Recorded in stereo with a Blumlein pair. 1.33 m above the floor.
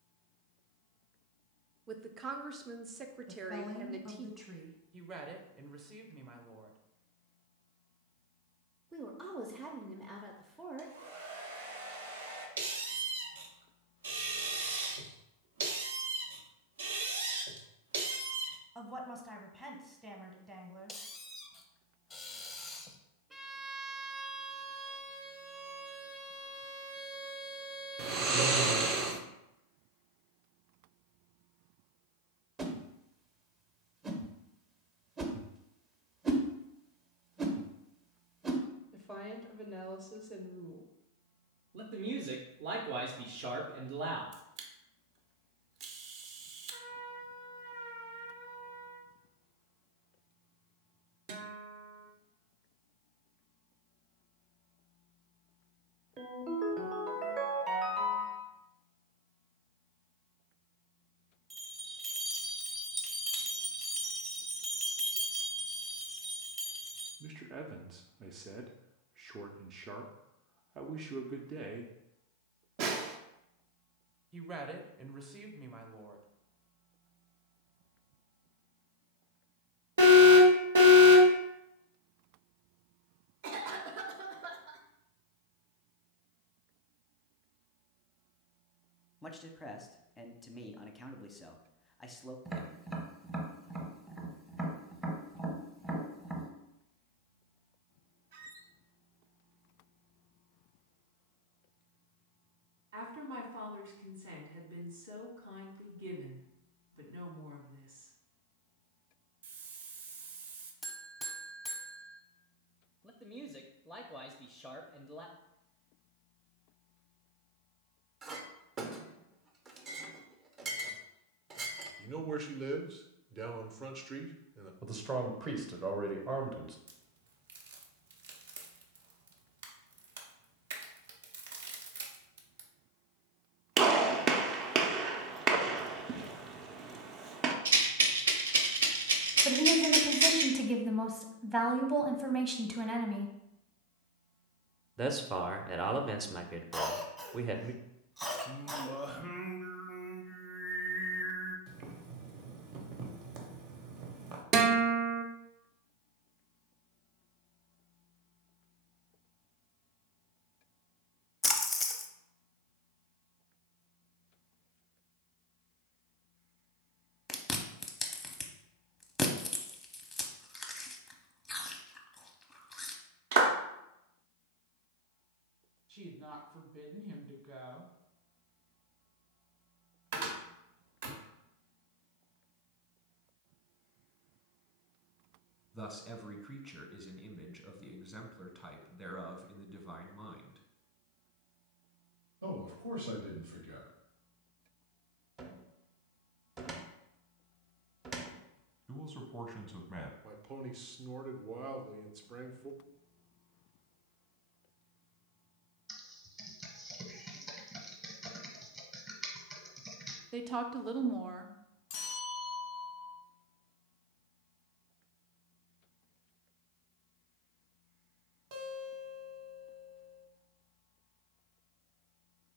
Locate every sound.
1.9 s a woman speaking: 25° right, 0.6 m
3.3 s a woman speaking: 5° right, 0.9 m
4.9 s a woman speaking: 30° right, 0.8 m
8.9 s a woman speaking: 5° right, 0.6 m
10.8 s a hair dryer: 70° right, 0.8 m
12.6 s a squeak: 65° right, 0.6 m
18.8 s a woman speaking: 10° right, 0.9 m
20.9 s a squeak: 10° left, 0.6 m
23.3 s a violin: 15° right, 0.7 m
28.0 s snoring: 40° right, 0.7 m
32.6 s a whoosh: 25° right, 0.8 m
38.9 s a woman speaking: 20° right, 0.7 m
41.7 s a man speaking: 45° right, 0.7 m
44.3 s a camera shutter: 40° right, 0.7 m
46.7 s a trumpet: 60° right, 0.9 m
51.3 s a guitar: 45° right, 0.6 m
56.2 s a ringtone: 30° right, 0.8 m
61.5 s a bell: 20° right, 0.9 m
67.2 s a man speaking: 25° right, 0.5 m
72.8 s a snare drum: 45° right, 0.6 m
74.3 s a woman speaking: 20° right, 0.8 m
80.0 s an alarm: 70° right, 0.8 m
83.4 s a cough: 50° right, 0.7 m
89.2 s a man speaking: 10° left, 0.7 m
92.5 s tapping: 10° right, 0.9 m
98.3 s a squeak: 55° right, 0.7 m
102.9 s a woman speaking: 70° right, 1.0 m
109.4 s a hiss: 60° right, 0.5 m
110.8 s a buzzer: 5° right, 0.7 m
113.0 s a man speaking: straight ahead, 0.6 m
118.2 s a clink: 30° right, 0.7 m
122.0 s a man speaking: 25° right, 0.7 m
124.8 s a man speaking: 25° right, 0.9 m
126.9 s a crack: 60° right, 0.6 m
133.8 s a gunshot: 30° right, 0.5 m
137.7 s a rattle: 70° right, 0.6 m
139.4 s a woman speaking: 15° right, 0.9 m
145.0 s a man speaking: 20° right, 0.7 m
146.7 s a cough: 10° right, 1.0 m
148.4 s singing: straight ahead, 0.6 m
151.7 s boiling: 40° right, 0.8 m
154.5 s a guitar: 35° right, 0.6 m
161.4 s a splash: 10° left, 0.6 m
167.3 s chewing: 10° left, 0.7 m
173.3 s a clap: 55° right, 0.6 m
175.9 s a woman speaking: 35° right, 0.9 m
180.1 s a cupboard door: 55° right, 0.8 m
185.7 s a man speaking: 10° right, 1.0 m
192.4 s a man speaking: 70° right, 0.9 m
195.4 s a cupboard door: 20° right, 0.6 m
198.9 s a man speaking: 15° right, 1.0 m
200.2 s a man speaking: 35° right, 0.7 m
205.9 s typing on a keyboard: 10° right, 1.0 m
210.3 s a woman speaking: 25° right, 0.5 m
211.9 s a bell: 45° left, 0.5 m
218.5 s a guitar: 40° right, 0.9 m